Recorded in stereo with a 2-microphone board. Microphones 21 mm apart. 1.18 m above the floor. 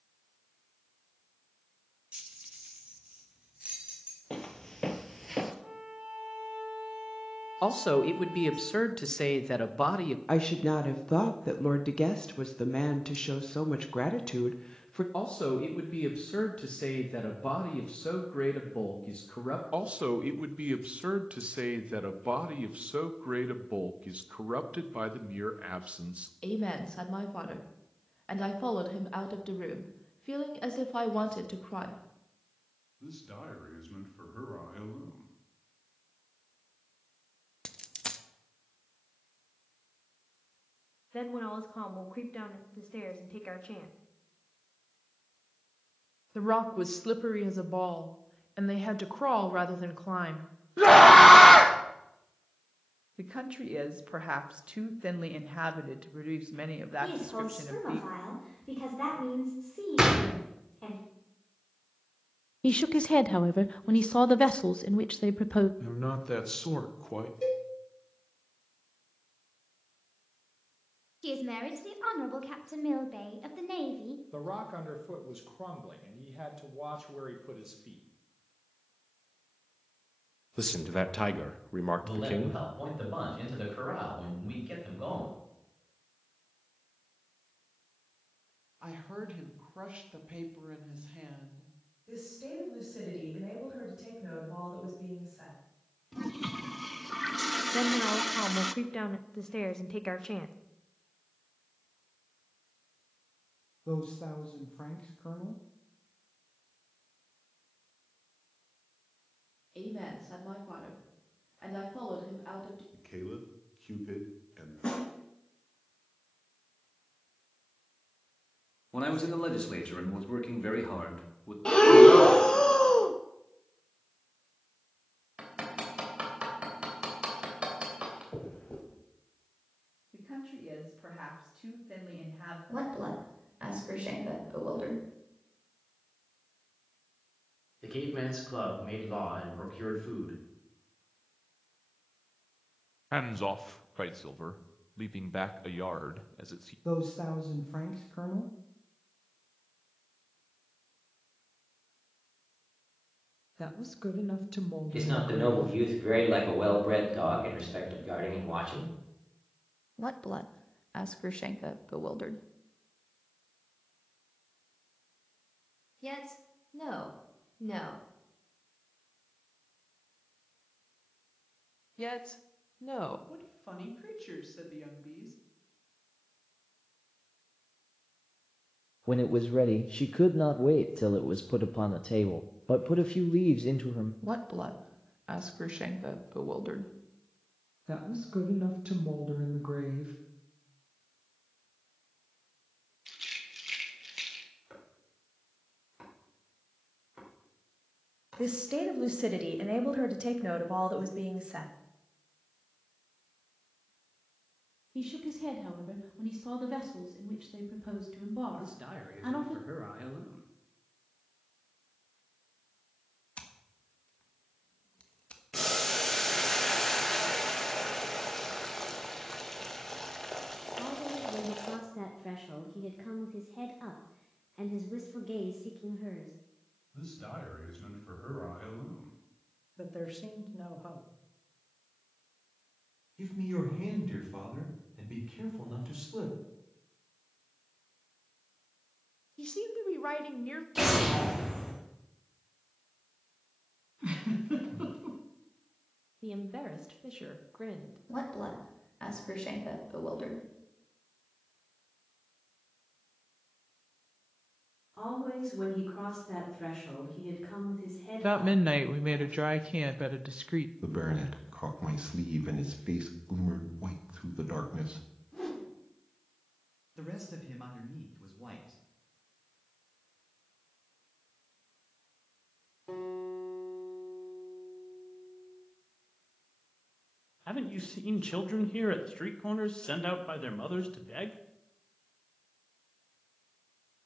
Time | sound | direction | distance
2.1 | keys jangling | 65° right (ahead or behind) | 1.3 m
4.3 | footsteps | 35° left (ahead or behind) | 1.5 m
5.6 | a violin | 80° right | 3 m
7.6 | a man speaking | 30° left (ahead or behind) | 0.8 m
10.3 | a woman speaking | 35° left (ahead or behind) | 0.8 m
15.1 | a man speaking | 65° left (ahead or behind) | 1.3 m
19.7 | a man speaking | 85° right | 0.9 m
26.4 | a woman speaking | 40° left (ahead or behind) | 1.3 m
33.0 | a man speaking | 5° left (ahead or behind) | 2.5 m
37.6 | a dropped coin | 40° left (ahead or behind) | 0.6 m
41.1 | a woman speaking | 60° left (ahead or behind) | 1.5 m
46.4 | a woman speaking | 15° left (ahead or behind) | 1.0 m
50.8 | a scream | 5° left (ahead or behind) | 1.5 m
53.2 | a woman speaking | 60° right (ahead or behind) | 0.8 m
57.0 | a woman speaking | 20° left (ahead or behind) | 3.5 m
60.0 | a gunshot | 30° right (ahead or behind) | 1.0 m
62.6 | a woman speaking | 60° left (ahead or behind) | 0.5 m
65.8 | a man speaking | 25° left (ahead or behind) | 1.0 m
67.4 | a cowbell | 35° left (ahead or behind) | 2.5 m
71.2 | a woman speaking | 5° right (ahead or behind) | 1.5 m
74.3 | a man speaking | 25° right (ahead or behind) | 1.4 m
80.6 | a man speaking | 15° left (ahead or behind) | 0.8 m
82.0 | a man speaking | 20° right (ahead or behind) | 5 m
88.8 | a woman speaking | 60° right (ahead or behind) | 1.7 m
92.1 | a woman speaking | 25° right (ahead or behind) | 5.5 m
96.1 | a toilet flushing | centre (ahead or behind) | 0.5 m
97.7 | a woman speaking | 30° left (ahead or behind) | 0.9 m
103.9 | a man speaking | 65° left (ahead or behind) | 1.2 m
109.8 | a woman speaking | 15° left (ahead or behind) | 2 m
112.9 | a man speaking | 5° left (ahead or behind) | 1.8 m
114.8 | a snare drum | 50° left (ahead or behind) | 4 m
118.9 | a man speaking | 50° left (ahead or behind) | 2 m
121.7 | breathing | 40° left (ahead or behind) | 1.1 m
125.4 | hammering | 65° right (ahead or behind) | 3 m
128.3 | a dropped coin | 75° left (ahead or behind) | 2.5 m
130.1 | a woman speaking | 40° right (ahead or behind) | 2.5 m
132.7 | a woman speaking | 75° right (ahead or behind) | 4.5 m
137.8 | a man speaking | 20° left (ahead or behind) | 4.5 m
143.1 | a man speaking | 10° left (ahead or behind) | 0.7 m
146.8 | a man speaking | 30° left (ahead or behind) | 1.1 m
153.6 | a woman speaking | 10° left (ahead or behind) | 1.4 m
154.9 | a man speaking | 40° right (ahead or behind) | 3.5 m
160.0 | a woman speaking | 55° left (ahead or behind) | 0.7 m
166.0 | a woman speaking | 30° left (ahead or behind) | 2 m
172.0 | a woman speaking | 55° left (ahead or behind) | 0.9 m
173.3 | a woman speaking | 10° left (ahead or behind) | 2.5 m
179.1 | a man speaking | 50° left (ahead or behind) | 0.5 m
184.2 | a woman speaking | 50° right (ahead or behind) | 1.3 m
187.9 | a woman speaking | 70° right (ahead or behind) | 1.6 m
193.1 | a rattle | 15° right (ahead or behind) | 1.4 m
194.7 | chopping | 45° right (ahead or behind) | 4.5 m
198.4 | a woman speaking | 60° right (ahead or behind) | 1.7 m
204.9 | a woman speaking | 30° right (ahead or behind) | 2 m
208.6 | a man speaking | 50° right (ahead or behind) | 1.4 m
213.4 | scissors | 85° left | 1.3 m
215.5 | boiling | 20° left (ahead or behind) | 1.2 m
220.8 | a woman speaking | centre (ahead or behind) | 1.5 m
226.9 | a man speaking | 30° left (ahead or behind) | 5 m
229.8 | a man speaking | centre (ahead or behind) | 1.7 m
233.2 | a man speaking | 35° right (ahead or behind) | 4.5 m
239.4 | a woman speaking | 50° left (ahead or behind) | 1.2 m
240.8 | an explosion | 10° right (ahead or behind) | 3.5 m
244.0 | a giggle | 65° right (ahead or behind) | 2.5 m
246.2 | a woman speaking | 35° right (ahead or behind) | 1.2 m
248.1 | a woman speaking | 45° left (ahead or behind) | 3 m
255.0 | a woman speaking | 10° left (ahead or behind) | 3.5 m
258.2 | a woman speaking | 60° right (ahead or behind) | 0.7 m
260.8 | a man speaking | 60° right (ahead or behind) | 1.5 m
265.3 | a whoosh | 15° left (ahead or behind) | 1.9 m
267.0 | a man speaking | 10° right (ahead or behind) | 2 m
272.9 | a guitar | 15° left (ahead or behind) | 3.5 m
277.5 | a man speaking | 40° left (ahead or behind) | 1.2 m